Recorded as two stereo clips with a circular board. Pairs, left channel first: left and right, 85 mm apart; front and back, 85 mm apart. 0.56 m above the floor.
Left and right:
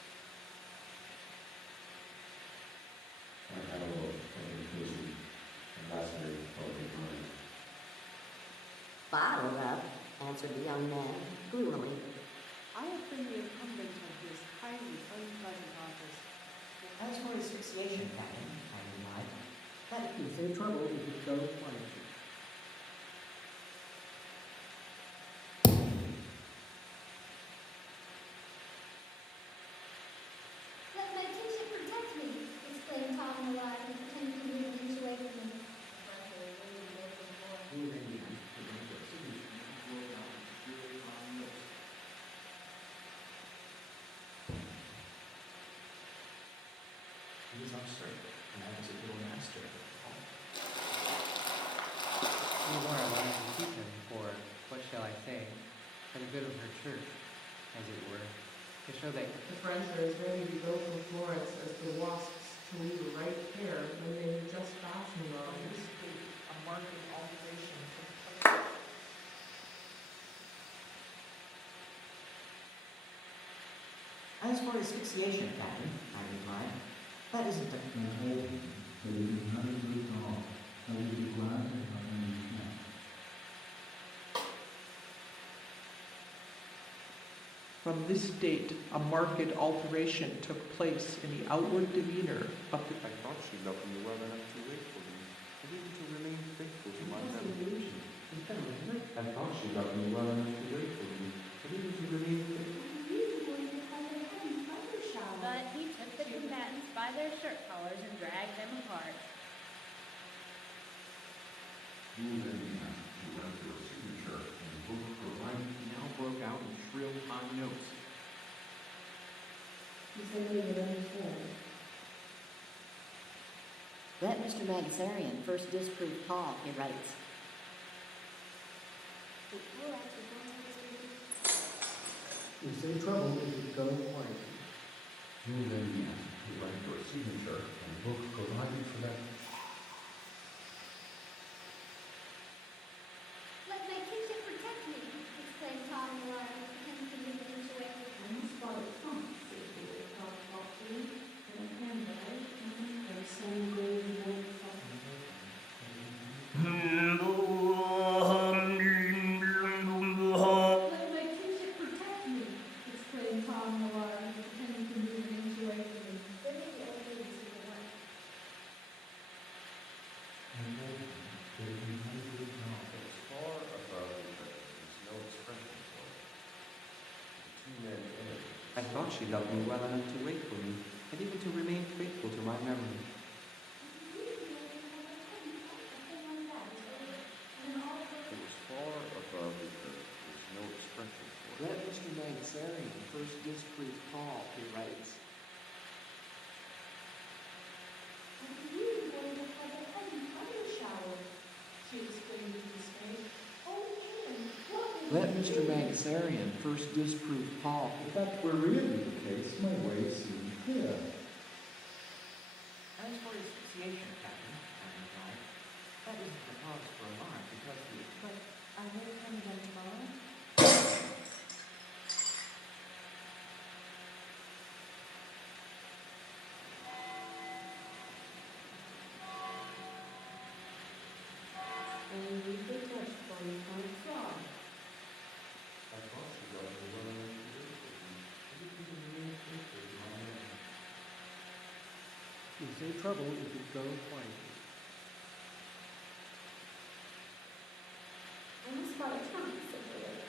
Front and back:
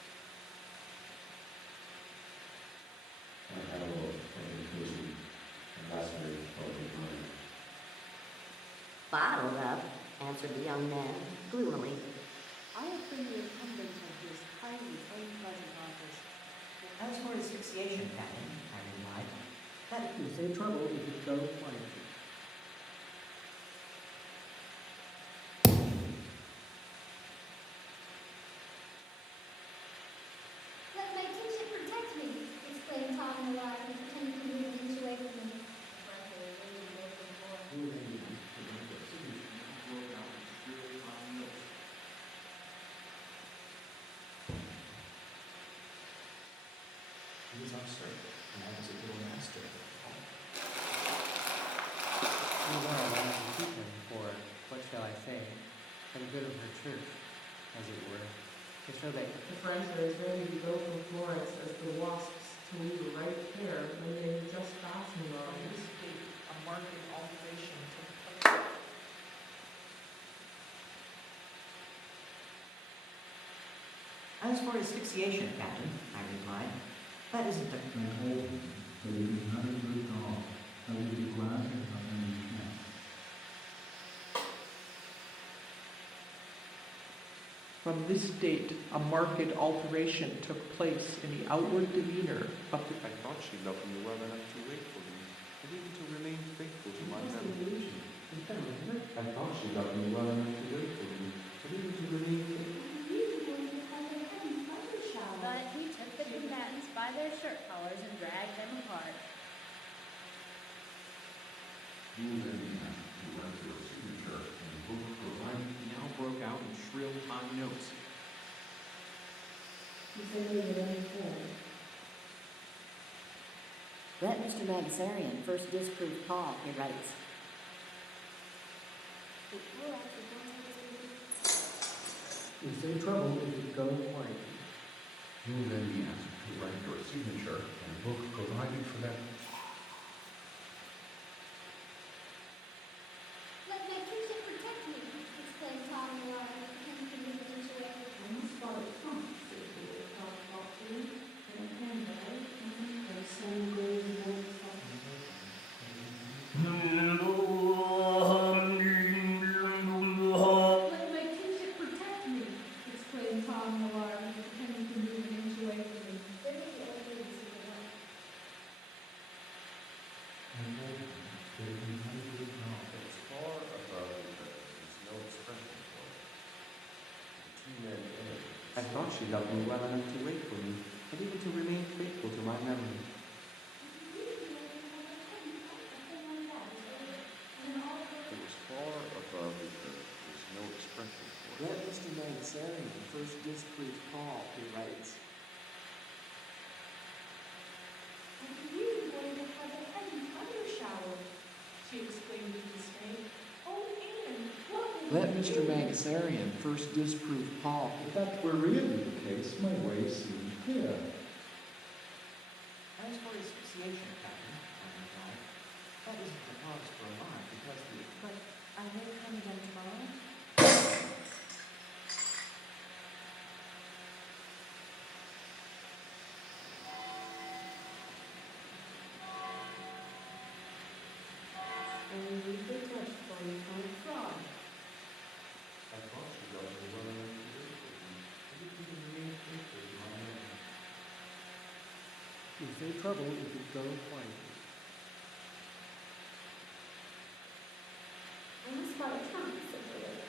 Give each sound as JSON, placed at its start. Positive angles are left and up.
{"t": 3.5, "sound": "a man speaking", "azimuth_deg": 20, "distance_m": 3.0}
{"t": 9.1, "sound": "a woman speaking", "azimuth_deg": 110, "distance_m": 1.0}
{"t": 12.7, "sound": "a woman speaking", "azimuth_deg": -170, "distance_m": 0.8}
{"t": 17.0, "sound": "a man speaking", "azimuth_deg": 55, "distance_m": 2.0}
{"t": 20.2, "sound": "a man speaking", "azimuth_deg": 75, "distance_m": 0.8}
{"t": 25.6, "sound": "a thud", "azimuth_deg": 90, "distance_m": 0.5}
{"t": 30.9, "sound": "a woman speaking", "azimuth_deg": 45, "distance_m": 2.0}
{"t": 35.9, "sound": "a woman speaking", "azimuth_deg": 40, "distance_m": 1.9}
{"t": 37.7, "sound": "a man speaking", "azimuth_deg": -10, "distance_m": 2.0}
{"t": 39.5, "sound": "a man speaking", "azimuth_deg": 85, "distance_m": 3.0}
{"t": 44.5, "sound": "an explosion", "azimuth_deg": 85, "distance_m": 3.0}
{"t": 47.5, "sound": "a man speaking", "azimuth_deg": -15, "distance_m": 1.6}
{"t": 50.5, "sound": "crumpling", "azimuth_deg": 100, "distance_m": 1.7}
{"t": 52.7, "sound": "a man speaking", "azimuth_deg": -20, "distance_m": 0.7}
{"t": 59.5, "sound": "a woman speaking", "azimuth_deg": -45, "distance_m": 3.0}
{"t": 65.5, "sound": "a woman speaking", "azimuth_deg": -85, "distance_m": 1.6}
{"t": 68.4, "sound": "a clap", "azimuth_deg": 75, "distance_m": 0.6}
{"t": 74.4, "sound": "a man speaking", "azimuth_deg": 105, "distance_m": 1.7}
{"t": 77.9, "sound": "a man speaking", "azimuth_deg": 85, "distance_m": 3.0}
{"t": 84.3, "sound": "a snare drum", "azimuth_deg": -60, "distance_m": 1.6}
{"t": 87.8, "sound": "a woman speaking", "azimuth_deg": 150, "distance_m": 0.7}
{"t": 93.0, "sound": "a man speaking", "azimuth_deg": -95, "distance_m": 0.7}
{"t": 97.0, "sound": "a man speaking", "azimuth_deg": -40, "distance_m": 1.3}
{"t": 99.2, "sound": "a man speaking", "azimuth_deg": -10, "distance_m": 1.6}
{"t": 102.7, "sound": "a woman speaking", "azimuth_deg": 0, "distance_m": 4.0}
{"t": 105.3, "sound": "a woman speaking", "azimuth_deg": -35, "distance_m": 0.8}
{"t": 112.1, "sound": "a man speaking", "azimuth_deg": -25, "distance_m": 3.5}
{"t": 115.8, "sound": "a man speaking", "azimuth_deg": -90, "distance_m": 0.9}
{"t": 120.2, "sound": "a woman speaking", "azimuth_deg": -10, "distance_m": 3.5}
{"t": 124.2, "sound": "a woman speaking", "azimuth_deg": -145, "distance_m": 0.7}
{"t": 129.5, "sound": "a woman speaking", "azimuth_deg": -55, "distance_m": 0.9}
{"t": 131.3, "sound": "keys jangling", "azimuth_deg": -35, "distance_m": 0.7}
{"t": 132.6, "sound": "a man speaking", "azimuth_deg": 55, "distance_m": 1.4}
{"t": 135.4, "sound": "a man speaking", "azimuth_deg": 85, "distance_m": 2.0}
{"t": 139.3, "sound": "a splash", "azimuth_deg": -30, "distance_m": 4.0}
{"t": 143.7, "sound": "a woman speaking", "azimuth_deg": -15, "distance_m": 1.6}
{"t": 148.2, "sound": "a woman speaking", "azimuth_deg": 35, "distance_m": 3.0}
{"t": 153.1, "sound": "a woman speaking", "azimuth_deg": -5, "distance_m": 4.0}
{"t": 154.8, "sound": "a man speaking", "azimuth_deg": -40, "distance_m": 3.0}
{"t": 156.5, "sound": "singing", "azimuth_deg": 5, "distance_m": 0.7}
{"t": 160.9, "sound": "a woman speaking", "azimuth_deg": -55, "distance_m": 1.3}
{"t": 166.4, "sound": "a woman speaking", "azimuth_deg": -30, "distance_m": 3.0}
{"t": 170.5, "sound": "a man speaking", "azimuth_deg": 60, "distance_m": 2.0}
{"t": 172.9, "sound": "a man speaking", "azimuth_deg": 145, "distance_m": 1.1}
{"t": 178.8, "sound": "a man speaking", "azimuth_deg": 0, "distance_m": 0.8}
{"t": 183.8, "sound": "a woman speaking", "azimuth_deg": 10, "distance_m": 3.0}
{"t": 185.9, "sound": "a woman speaking", "azimuth_deg": -5, "distance_m": 3.0}
{"t": 188.3, "sound": "a man speaking", "azimuth_deg": 120, "distance_m": 0.6}
{"t": 191.6, "sound": "a woman speaking", "azimuth_deg": 160, "distance_m": 0.8}
{"t": 198.4, "sound": "a woman speaking", "azimuth_deg": 90, "distance_m": 1.9}
{"t": 205.1, "sound": "a woman speaking", "azimuth_deg": -130, "distance_m": 0.6}
{"t": 208.0, "sound": "a man speaking", "azimuth_deg": 70, "distance_m": 1.1}
{"t": 213.0, "sound": "a man speaking", "azimuth_deg": -20, "distance_m": 1.1}
{"t": 218.1, "sound": "a woman speaking", "azimuth_deg": 60, "distance_m": 1.1}
{"t": 220.6, "sound": "breaking glass", "azimuth_deg": 70, "distance_m": 3.0}
{"t": 226.5, "sound": "a bell", "azimuth_deg": 5, "distance_m": 3.0}
{"t": 232.1, "sound": "a woman speaking", "azimuth_deg": -45, "distance_m": 1.8}
{"t": 233.9, "sound": "a woman speaking", "azimuth_deg": 80, "distance_m": 2.5}
{"t": 235.9, "sound": "a man speaking", "azimuth_deg": 60, "distance_m": 2.5}
{"t": 242.6, "sound": "a man speaking", "azimuth_deg": -25, "distance_m": 0.6}
{"t": 248.6, "sound": "a woman speaking", "azimuth_deg": -45, "distance_m": 2.0}